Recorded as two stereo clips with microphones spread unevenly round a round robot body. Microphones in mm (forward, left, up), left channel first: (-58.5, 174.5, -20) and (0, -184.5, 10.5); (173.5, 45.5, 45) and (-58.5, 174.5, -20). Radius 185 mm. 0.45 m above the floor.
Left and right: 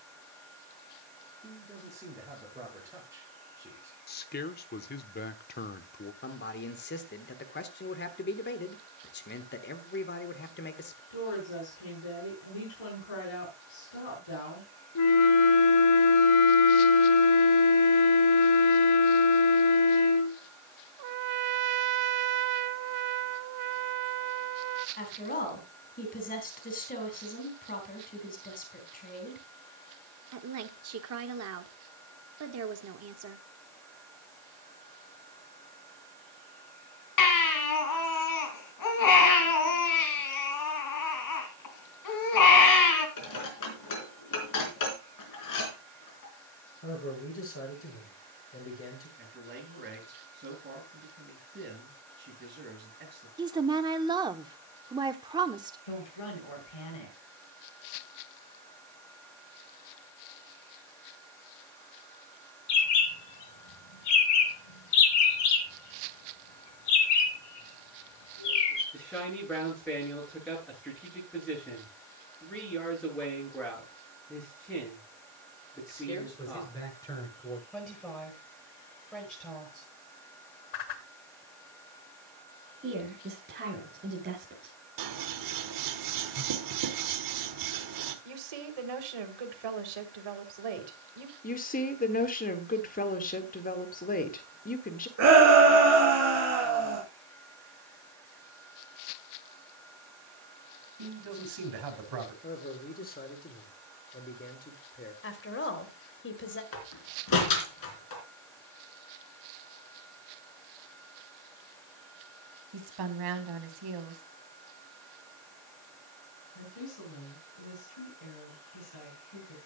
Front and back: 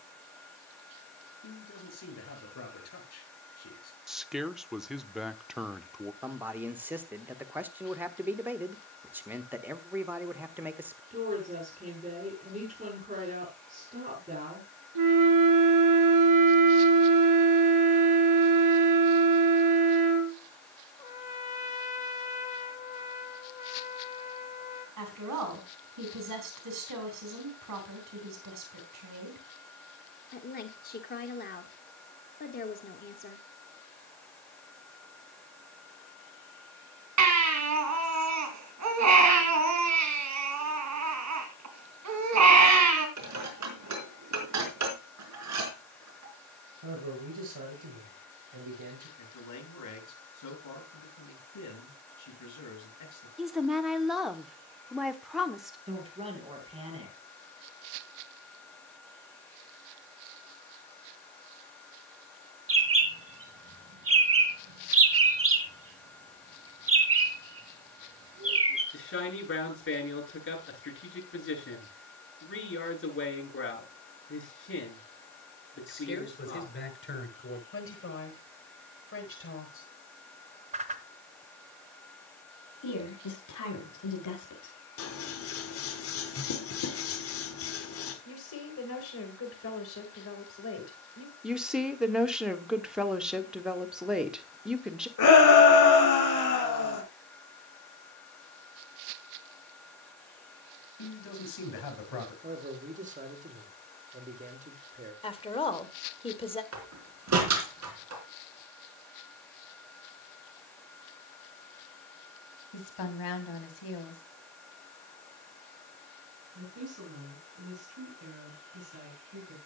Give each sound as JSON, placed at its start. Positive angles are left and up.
{"t": 1.4, "sound": "a man speaking", "azimuth_deg": 5, "distance_m": 7.0}
{"t": 4.1, "sound": "a man speaking", "azimuth_deg": 90, "distance_m": 0.8}
{"t": 6.2, "sound": "a man speaking", "azimuth_deg": 100, "distance_m": 1.1}
{"t": 11.1, "sound": "a woman speaking", "azimuth_deg": 90, "distance_m": 7.0}
{"t": 14.9, "sound": "a flute", "azimuth_deg": 145, "distance_m": 1.6}
{"t": 21.0, "sound": "a trumpet", "azimuth_deg": -105, "distance_m": 0.8}
{"t": 25.0, "sound": "a woman speaking", "azimuth_deg": 165, "distance_m": 4.0}
{"t": 30.3, "sound": "a woman speaking", "azimuth_deg": -85, "distance_m": 1.1}
{"t": 37.2, "sound": "a baby crying", "azimuth_deg": 135, "distance_m": 2.5}
{"t": 43.2, "sound": "dishes clattering", "azimuth_deg": 140, "distance_m": 4.0}
{"t": 46.8, "sound": "a man speaking", "azimuth_deg": 155, "distance_m": 7.0}
{"t": 49.2, "sound": "a man speaking", "azimuth_deg": -15, "distance_m": 7.5}
{"t": 53.4, "sound": "a woman speaking", "azimuth_deg": -155, "distance_m": 0.7}
{"t": 55.9, "sound": "a woman speaking", "azimuth_deg": 85, "distance_m": 6.5}
{"t": 62.7, "sound": "a bird", "azimuth_deg": 115, "distance_m": 3.0}
{"t": 68.9, "sound": "a man speaking", "azimuth_deg": 15, "distance_m": 9.0}
{"t": 75.9, "sound": "a man speaking", "azimuth_deg": 20, "distance_m": 8.5}
{"t": 77.7, "sound": "a woman speaking", "azimuth_deg": 10, "distance_m": 9.5}
{"t": 80.7, "sound": "a whoosh", "azimuth_deg": 95, "distance_m": 1.1}
{"t": 82.8, "sound": "a woman speaking", "azimuth_deg": -15, "distance_m": 6.0}
{"t": 85.0, "sound": "scissors", "azimuth_deg": -70, "distance_m": 1.7}
{"t": 88.2, "sound": "a woman speaking", "azimuth_deg": -85, "distance_m": 2.5}
{"t": 91.4, "sound": "a woman speaking", "azimuth_deg": 100, "distance_m": 1.2}
{"t": 95.2, "sound": "a shout", "azimuth_deg": -30, "distance_m": 4.5}
{"t": 101.0, "sound": "a man speaking", "azimuth_deg": -45, "distance_m": 4.0}
{"t": 102.4, "sound": "a man speaking", "azimuth_deg": 145, "distance_m": 1.5}
{"t": 105.2, "sound": "a woman speaking", "azimuth_deg": 50, "distance_m": 1.8}
{"t": 106.7, "sound": "a door slam", "azimuth_deg": 135, "distance_m": 3.5}
{"t": 112.7, "sound": "a woman speaking", "azimuth_deg": -45, "distance_m": 3.0}
{"t": 116.5, "sound": "a woman speaking", "azimuth_deg": 125, "distance_m": 6.0}